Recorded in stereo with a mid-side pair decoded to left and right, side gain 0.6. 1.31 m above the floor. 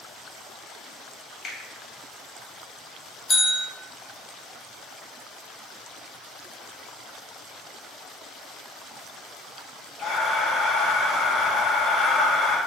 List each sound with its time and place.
1.4 s a finger snap: 40° left, 2.0 m
3.3 s a bell: 35° left, 1.6 m
10.0 s breathing: 40° left, 1.9 m